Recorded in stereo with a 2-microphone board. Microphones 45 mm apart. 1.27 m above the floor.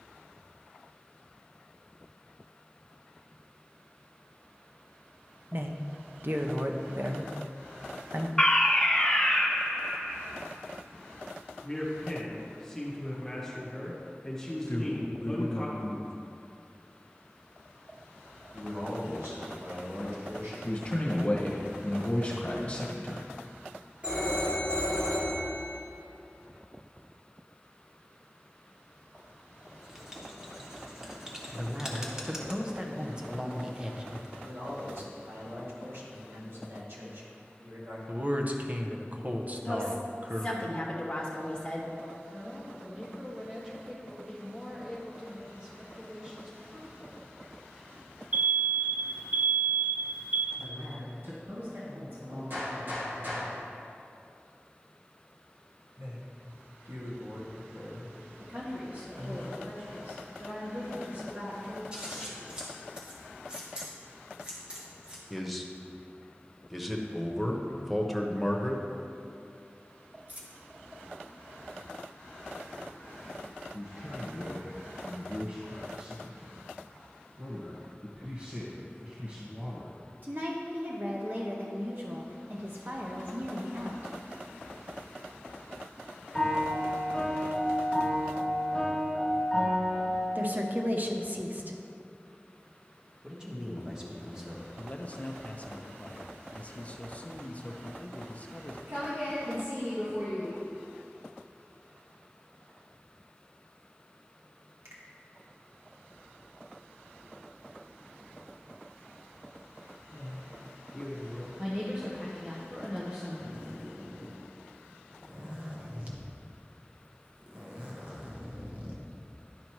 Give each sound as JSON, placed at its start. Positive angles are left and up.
{"t": 5.5, "sound": "a man speaking", "side_deg": -55, "distance_m": 0.5}
{"t": 8.4, "sound": "a fire alarm", "side_deg": 15, "distance_m": 0.8}
{"t": 11.6, "sound": "a man speaking", "side_deg": 10, "distance_m": 1.4}
{"t": 14.7, "sound": "a man speaking", "side_deg": 55, "distance_m": 0.7}
{"t": 18.5, "sound": "a man speaking", "side_deg": -65, "distance_m": 1.6}
{"t": 20.6, "sound": "a man speaking", "side_deg": 25, "distance_m": 1.4}
{"t": 24.0, "sound": "a phone ringing", "side_deg": -30, "distance_m": 2.5}
{"t": 29.7, "sound": "writing", "side_deg": -10, "distance_m": 0.9}
{"t": 31.5, "sound": "a man speaking", "side_deg": -20, "distance_m": 0.7}
{"t": 34.4, "sound": "a man speaking", "side_deg": -70, "distance_m": 2.0}
{"t": 38.1, "sound": "a man speaking", "side_deg": -35, "distance_m": 0.7}
{"t": 39.5, "sound": "a woman speaking", "side_deg": 20, "distance_m": 0.8}
{"t": 42.0, "sound": "a woman speaking", "side_deg": -20, "distance_m": 1.6}
{"t": 48.3, "sound": "an alarm", "side_deg": -35, "distance_m": 0.6}
{"t": 50.5, "sound": "a man speaking", "side_deg": -60, "distance_m": 2.5}
{"t": 52.5, "sound": "a gunshot", "side_deg": -55, "distance_m": 2.5}
{"t": 56.0, "sound": "a man speaking", "side_deg": -55, "distance_m": 1.9}
{"t": 58.4, "sound": "a woman speaking", "side_deg": -40, "distance_m": 1.2}
{"t": 61.9, "sound": "scissors", "side_deg": -20, "distance_m": 1.7}
{"t": 65.3, "sound": "a man speaking", "side_deg": 0, "distance_m": 0.9}
{"t": 70.3, "sound": "a dropped coin", "side_deg": -40, "distance_m": 1.2}
{"t": 73.7, "sound": "a man speaking", "side_deg": -35, "distance_m": 1.3}
{"t": 80.2, "sound": "a woman speaking", "side_deg": -45, "distance_m": 0.6}
{"t": 86.3, "sound": "a piano", "side_deg": 15, "distance_m": 2.5}
{"t": 90.3, "sound": "a woman speaking", "side_deg": -40, "distance_m": 0.7}
{"t": 93.2, "sound": "a man speaking", "side_deg": -15, "distance_m": 1.3}
{"t": 94.8, "sound": "a man speaking", "side_deg": 30, "distance_m": 0.6}
{"t": 98.9, "sound": "a woman speaking", "side_deg": -70, "distance_m": 2.0}
{"t": 104.8, "sound": "a finger snap", "side_deg": -80, "distance_m": 1.4}
{"t": 110.1, "sound": "a man speaking", "side_deg": 15, "distance_m": 1.2}
{"t": 111.6, "sound": "a woman speaking", "side_deg": -30, "distance_m": 0.8}
{"t": 113.4, "sound": "a zipper", "side_deg": -35, "distance_m": 1.0}